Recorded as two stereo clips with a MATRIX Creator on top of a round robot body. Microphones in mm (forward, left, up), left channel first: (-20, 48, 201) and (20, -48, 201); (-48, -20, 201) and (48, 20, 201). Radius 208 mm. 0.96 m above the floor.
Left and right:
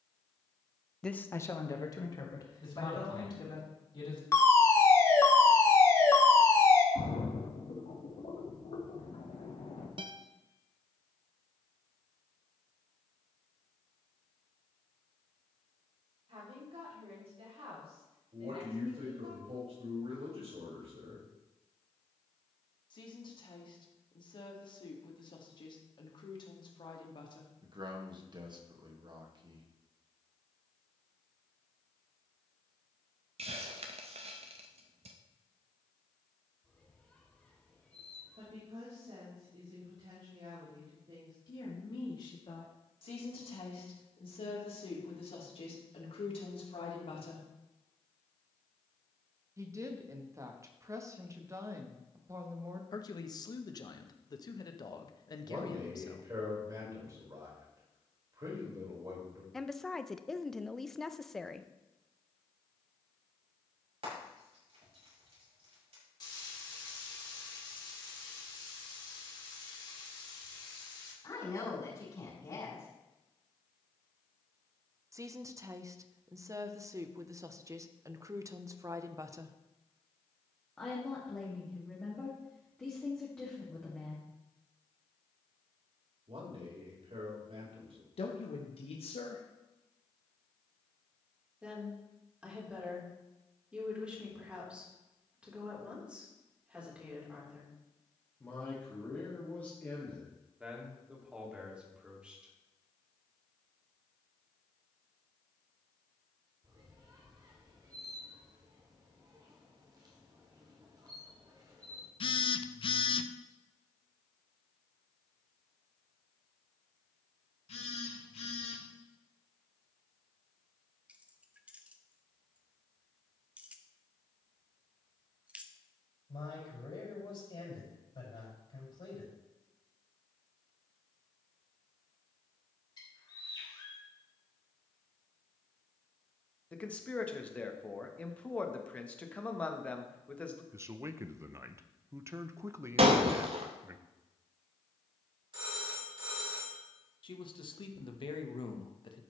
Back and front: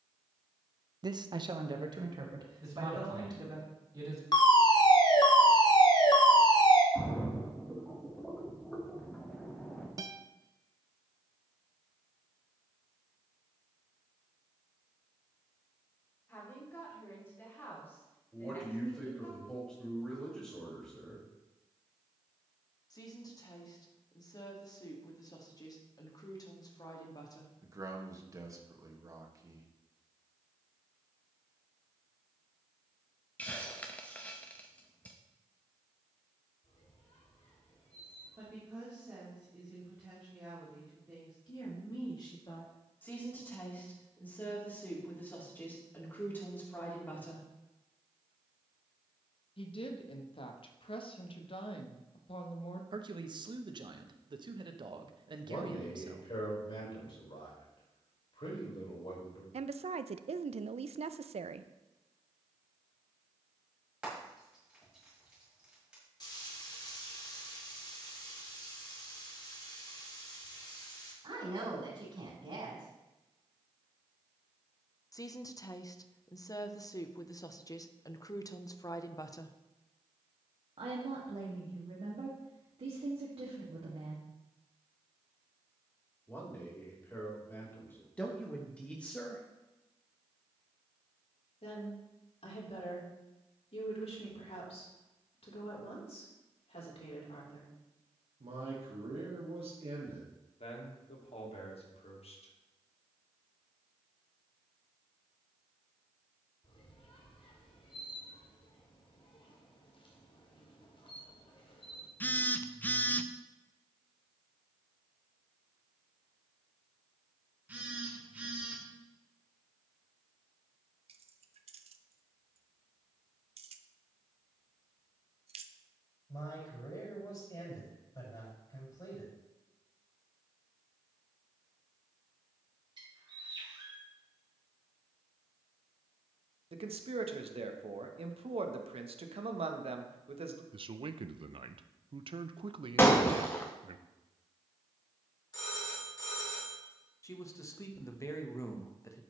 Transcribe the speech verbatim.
This I shall endeavor to interpret, This but I don't think monocline, to the it is What do you think of the Pope's new religious orders, sir? Season to taste, and serve the soup with the sausages and croutons fried in butter. The ground was desperately rocky. But because sense is in potentiality to things, dear me, she thought. Season to taste, and serve the soup with the sausages and croutons fried in butter. He did, in fact, press him to dine upon the morn Hercules slew the giant, the two-headed dog, and One Geryon day, a himself. pair of bantams arrived. Pretty little one, but And besides, it isn't in the least necessary. I know that you can't guess. Season to taste, and serve the soup with the sausages and croutons fried in butter. I am not blaming you, remember? These things are different with a man. one day a pair of bantams. Don't you indeed, sir? Then I had better. You would wish me, perhaps, to go at once? Hesitated Arthur. My career was ended. Then the pallbearers approached. My career was ended, but not completed. The conspirators, therefore, implored the prince to come among them with as This awakened the knight, who turned quickly and She was to sleep in the very room that had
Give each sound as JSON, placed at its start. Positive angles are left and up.
{"t": 1.0, "sound": "a man speaking", "azimuth_deg": 35, "distance_m": 0.9}
{"t": 2.6, "sound": "a man speaking", "azimuth_deg": 75, "distance_m": 5.0}
{"t": 4.3, "sound": "a fire alarm", "azimuth_deg": 170, "distance_m": 2.0}
{"t": 7.0, "sound": "a splash", "azimuth_deg": 120, "distance_m": 2.0}
{"t": 10.0, "sound": "a guitar", "azimuth_deg": -30, "distance_m": 0.8}
{"t": 16.3, "sound": "a woman speaking", "azimuth_deg": -90, "distance_m": 3.5}
{"t": 18.3, "sound": "a man speaking", "azimuth_deg": -75, "distance_m": 5.5}
{"t": 22.9, "sound": "a woman speaking", "azimuth_deg": 150, "distance_m": 2.0}
{"t": 27.6, "sound": "a man speaking", "azimuth_deg": -30, "distance_m": 2.0}
{"t": 33.4, "sound": "a hiss", "azimuth_deg": -80, "distance_m": 0.5}
{"t": 36.6, "sound": "a squeak", "azimuth_deg": -170, "distance_m": 2.5}
{"t": 38.4, "sound": "a woman speaking", "azimuth_deg": -50, "distance_m": 4.0}
{"t": 41.5, "sound": "a woman speaking", "azimuth_deg": 155, "distance_m": 2.5}
{"t": 43.0, "sound": "a woman speaking", "azimuth_deg": 130, "distance_m": 3.5}
{"t": 49.6, "sound": "a woman speaking", "azimuth_deg": -125, "distance_m": 1.3}
{"t": 52.9, "sound": "a man speaking", "azimuth_deg": 65, "distance_m": 1.1}
{"t": 55.5, "sound": "a man speaking", "azimuth_deg": -120, "distance_m": 5.0}
{"t": 59.5, "sound": "a woman speaking", "azimuth_deg": 25, "distance_m": 0.6}
{"t": 64.0, "sound": "frying", "azimuth_deg": -60, "distance_m": 6.0}
{"t": 66.2, "sound": "frying", "azimuth_deg": 155, "distance_m": 3.0}
{"t": 71.2, "sound": "a woman speaking", "azimuth_deg": 60, "distance_m": 5.5}
{"t": 75.1, "sound": "a woman speaking", "azimuth_deg": -115, "distance_m": 1.1}
{"t": 80.8, "sound": "a woman speaking", "azimuth_deg": 35, "distance_m": 2.5}
{"t": 86.3, "sound": "a man speaking", "azimuth_deg": -90, "distance_m": 3.5}
{"t": 88.2, "sound": "a man speaking", "azimuth_deg": 125, "distance_m": 1.3}
{"t": 91.6, "sound": "a woman speaking", "azimuth_deg": -145, "distance_m": 4.0}
{"t": 98.4, "sound": "a man speaking", "azimuth_deg": 40, "distance_m": 2.0}
{"t": 100.6, "sound": "a man speaking", "azimuth_deg": -145, "distance_m": 2.5}
{"t": 106.6, "sound": "a squeak", "azimuth_deg": -120, "distance_m": 1.8}
{"t": 112.2, "sound": "a phone buzzing", "azimuth_deg": 130, "distance_m": 0.7}
{"t": 117.7, "sound": "a phone buzzing", "azimuth_deg": 95, "distance_m": 1.7}
{"t": 121.1, "sound": "keys jangling", "azimuth_deg": 10, "distance_m": 0.8}
{"t": 126.3, "sound": "a man speaking", "azimuth_deg": 150, "distance_m": 6.0}
{"t": 133.0, "sound": "a bird", "azimuth_deg": 65, "distance_m": 3.0}
{"t": 136.7, "sound": "a man speaking", "azimuth_deg": 35, "distance_m": 1.3}
{"t": 140.7, "sound": "a man speaking", "azimuth_deg": -5, "distance_m": 0.8}
{"t": 143.0, "sound": "breaking glass", "azimuth_deg": -90, "distance_m": 0.5}
{"t": 145.5, "sound": "a phone ringing", "azimuth_deg": -105, "distance_m": 4.0}
{"t": 147.2, "sound": "a man speaking", "azimuth_deg": 145, "distance_m": 1.4}